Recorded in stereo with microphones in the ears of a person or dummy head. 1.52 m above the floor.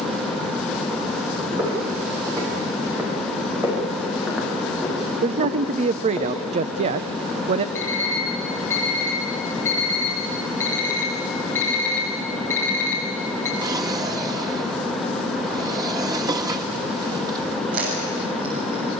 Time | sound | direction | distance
1.5 | footsteps | 25° right (ahead or behind) | 7 m
5.2 | a man speaking | 40° right (ahead or behind) | 0.7 m
7.8 | an alarm clock | 15° left (ahead or behind) | 7 m
13.6 | a drawer | 20° right (ahead or behind) | 1.3 m
17.7 | chewing | 55° right (ahead or behind) | 7.5 m